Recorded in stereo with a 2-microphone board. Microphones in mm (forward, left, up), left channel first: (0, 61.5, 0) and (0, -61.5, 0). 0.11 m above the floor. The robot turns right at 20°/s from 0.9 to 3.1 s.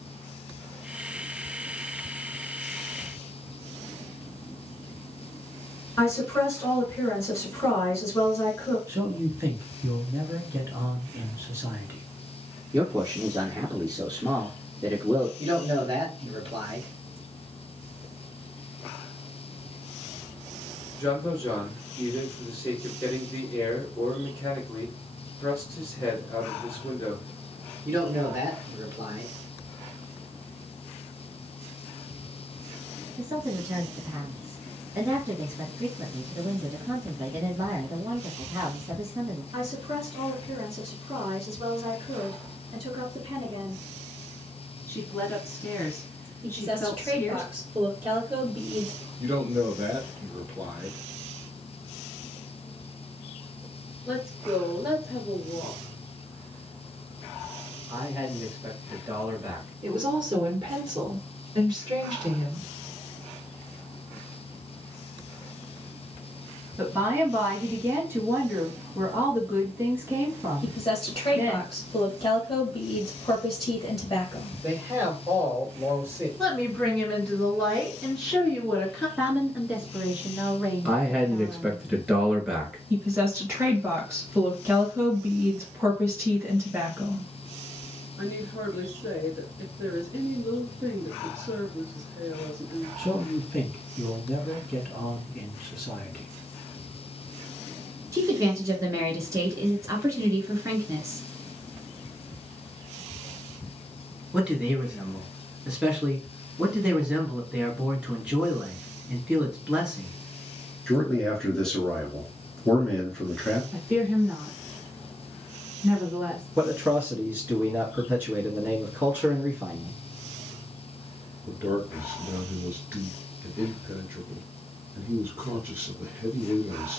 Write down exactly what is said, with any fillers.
I suppressed all appearance of surprise as well as I could. So you think you'll never get on in society? Your portion is unhappily so small that it will... You don't know that, he replied. Jean Valjean, either for the sake of getting the air or mechanically, thrust his head out of this window. You don't know that, he replied. The Sultan returned to the palace, and after this went frequently to the window to contemplate and admire the wonderful palace of his son-in-law. I suppressed all appearance of surprise as well as I could, and took up the pen again. She fled upstairs. He possessed a trade box full of calico beads. You don't know that, he replied. Let's go. Let's have a walk. I hadn't expected a dollar back. It was also in pencil, and strange to him. But by and by he began to wonder where all the good things came from. He possessed a trade then, box full of calico, beads, porpoise teeth, and tobacco. They have all long since. Let me bring him into the light and show you what a famine and desperation now reign. I hadn't expected a dollar back. He possessed a trade box full of calico, beads, porpoise teeth, and tobacco. I need hardly say that if there is any little thing that could serve Missus Hale as an instrument. So you think you'll never get on in society? Chief advantage of the married estate is its opportunity for frankness. What do they resemble? Especially, what do they resemble if they are born to enjoy life and feel its blessing? Shortly after this arrival, four men from the trap... I fear him not. Nevertheless... What atrocities do we not perpetuate in the name of culture and refinement? The darkness about him was deep and impenetrable, and he was conscious of the heavy weight on his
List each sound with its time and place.
6.0 s a woman speaking: 20° left (ahead or behind), 1.5 m
8.9 s a man speaking: 20° right (ahead or behind), 1.1 m
12.7 s a man speaking: 30° right (ahead or behind), 1.7 m
15.4 s a man speaking: 40° right (ahead or behind), 1.8 m
21.0 s a man speaking: 20° left (ahead or behind), 1.4 m
27.9 s a man speaking: 30° right (ahead or behind), 1.7 m
33.2 s a woman speaking: 25° right (ahead or behind), 1.5 m
39.5 s a woman speaking: 40° right (ahead or behind), 1.7 m
44.9 s a woman speaking: 20° left (ahead or behind), 1.2 m
46.4 s a woman speaking: 40° right (ahead or behind), 2 m
49.2 s a man speaking: 25° right (ahead or behind), 1.2 m
54.1 s a woman speaking: 5° right (ahead or behind), 1.6 m
57.9 s a man speaking: 30° right (ahead or behind), 1.8 m
59.8 s a woman speaking: 35° right (ahead or behind), 1.6 m
66.8 s a woman speaking: 15° right (ahead or behind), 1.6 m
70.6 s a woman speaking: 30° left (ahead or behind), 1.5 m
74.6 s a man speaking: 15° right (ahead or behind), 2 m
76.4 s a woman speaking: 5° left (ahead or behind), 2 m
79.2 s a woman speaking: 10° right (ahead or behind), 1.1 m
80.8 s a man speaking: 10° right (ahead or behind), 1.3 m
82.9 s a woman speaking: 20° right (ahead or behind), 1.5 m
88.2 s a woman speaking: 20° right (ahead or behind), 1.7 m
93.0 s a man speaking: centre (ahead or behind), 2 m
98.1 s a woman speaking: 25° right (ahead or behind), 1.1 m
104.3 s a man speaking: 5° right (ahead or behind), 1.3 m
110.9 s a man speaking: 5° left (ahead or behind), 1.1 m
113.7 s a woman speaking: 20° right (ahead or behind), 1.3 m
116.6 s a man speaking: 15° right (ahead or behind), 1.1 m
121.5 s a man speaking: 20° right (ahead or behind), 2 m